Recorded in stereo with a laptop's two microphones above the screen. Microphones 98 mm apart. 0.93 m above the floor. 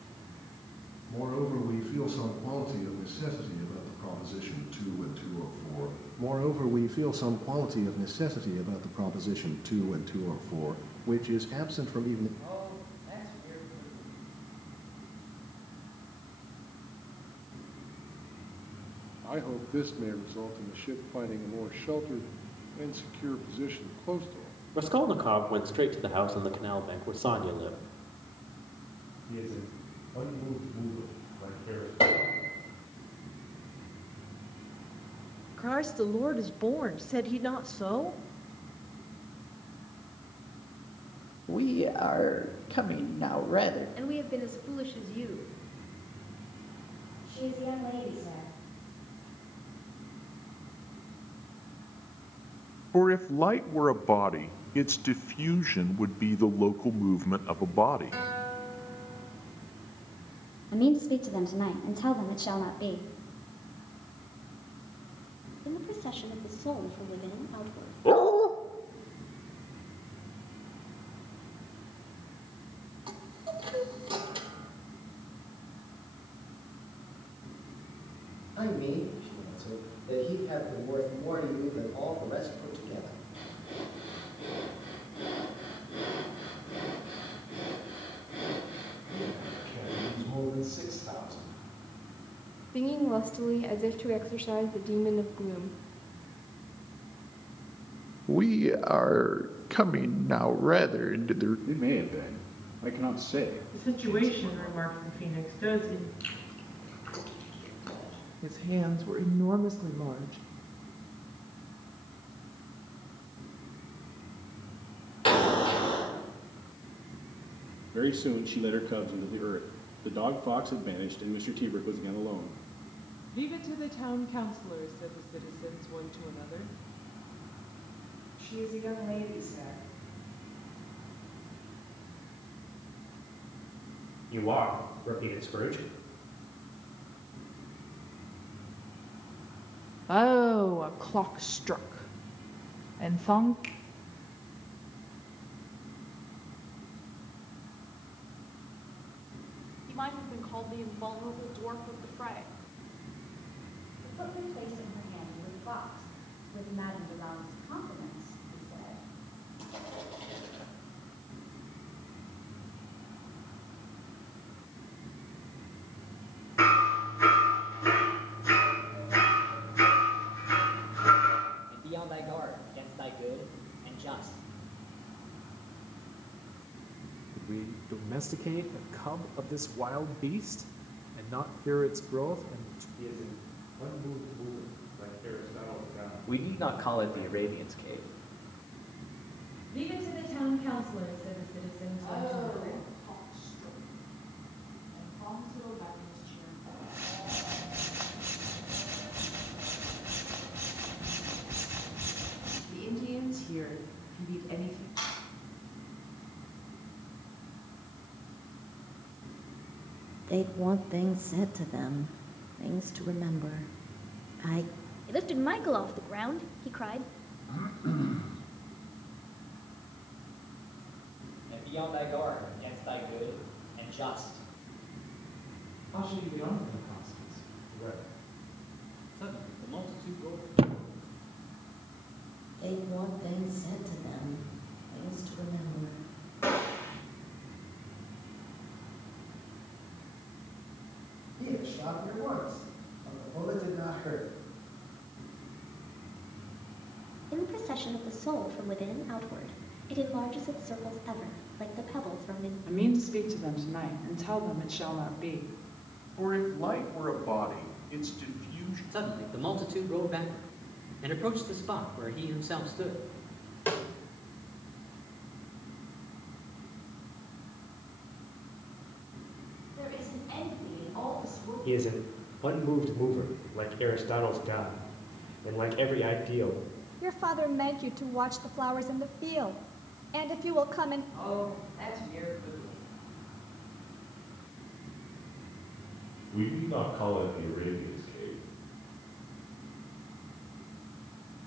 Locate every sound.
1.1 s a man speaking: 70° left (ahead or behind), 7.5 m
6.2 s a man speaking: 40° right (ahead or behind), 1.0 m
12.4 s a man speaking: 40° right (ahead or behind), 5.5 m
19.2 s a man speaking: 20° right (ahead or behind), 1.3 m
24.8 s a man speaking: 65° right (ahead or behind), 1.4 m
29.3 s a man speaking: 70° left (ahead or behind), 4 m
32.0 s a piano: 80° left, 6.5 m
35.6 s a woman speaking: 5° left (ahead or behind), 1.0 m
41.5 s a man speaking: 65° left (ahead or behind), 0.9 m
44.0 s a woman speaking: 15° left (ahead or behind), 2.5 m
47.2 s a woman speaking: 80° left, 4.5 m
52.9 s a man speaking: 25° left (ahead or behind), 0.5 m
58.1 s a guitar: 30° right (ahead or behind), 2.5 m
60.7 s a woman speaking: 45° left (ahead or behind), 1.3 m
65.7 s a woman speaking: 80° left, 1.5 m
68.0 s a dog barking: 70° left (ahead or behind), 1.0 m
73.1 s a chime: 55° right (ahead or behind), 1.3 m
78.6 s a man speaking: 75° left (ahead or behind), 5 m
83.3 s breathing: 60° left (ahead or behind), 6.5 m
89.1 s a man speaking: 35° right (ahead or behind), 5 m
92.7 s a woman speaking: 15° left (ahead or behind), 1.0 m
98.3 s a man speaking: 5° right (ahead or behind), 0.6 m
101.7 s a man speaking: 30° right (ahead or behind), 1.3 m
103.7 s a woman speaking: 20° left (ahead or behind), 7 m
106.2 s chewing: 25° left (ahead or behind), 6 m
108.4 s a woman speaking: 40° right (ahead or behind), 0.8 m
115.2 s an explosion: 65° left (ahead or behind), 3 m
117.9 s a man speaking: 50° right (ahead or behind), 1.1 m
123.3 s a woman speaking: 45° left (ahead or behind), 1.4 m
128.4 s a woman speaking: 20° left (ahead or behind), 6 m
134.3 s a man speaking: 75° left (ahead or behind), 3.5 m
140.1 s a woman speaking: 5° left (ahead or behind), 0.6 m
143.6 s a finger snap: 5° left (ahead or behind), 1.7 m
149.9 s a woman speaking: 15° left (ahead or behind), 2.5 m
154.0 s a woman speaking: 40° left (ahead or behind), 5 m
159.6 s crushing: 70° left (ahead or behind), 10 m
166.6 s hammering: 30° left (ahead or behind), 3.5 m
171.7 s a man speaking: 50° right (ahead or behind), 1.4 m
177.3 s a man speaking: 30° right (ahead or behind), 0.8 m
183.0 s a man speaking: 10° right (ahead or behind), 3 m
186.3 s a man speaking: 40° left (ahead or behind), 1.8 m
189.7 s a woman speaking: 15° left (ahead or behind), 5 m
192.0 s a woman speaking: 55° left (ahead or behind), 8.5 m
196.7 s a whoosh: 25° right (ahead or behind), 1.8 m
202.7 s a woman speaking: 55° left (ahead or behind), 9 m
204.9 s a camera shutter: 45° left (ahead or behind), 8.5 m
210.3 s a woman speaking: 20° right (ahead or behind), 0.7 m
215.1 s a woman speaking: 5° left (ahead or behind), 1.3 m
217.5 s throat clearing: 55° left (ahead or behind), 2.5 m
221.5 s a man speaking: 80° left, 5 m
225.9 s a man speaking: 75° left (ahead or behind), 5 m
229.2 s a man speaking: 15° left (ahead or behind), 1.5 m
230.6 s a thud: 75° right (ahead or behind), 0.6 m
232.6 s a woman speaking: 65° left (ahead or behind), 4 m
236.4 s a gunshot: 25° left (ahead or behind), 2.5 m
241.4 s a man speaking: 35° right (ahead or behind), 4.5 m
247.3 s a woman speaking: 5° left (ahead or behind), 2 m
252.7 s a woman speaking: 5° right (ahead or behind), 2 m
256.2 s a man speaking: 40° left (ahead or behind), 5 m
258.9 s a man speaking: 15° right (ahead or behind), 2 m
263.7 s a snare drum: 20° left (ahead or behind), 2.5 m
269.8 s a woman speaking: 40° left (ahead or behind), 8 m
271.6 s a man speaking: 80° left, 2.5 m
277.0 s a woman speaking: 40° right (ahead or behind), 0.6 m
281.1 s a man speaking: 5° left (ahead or behind), 7 m
286.3 s a man speaking: 85° left, 3.5 m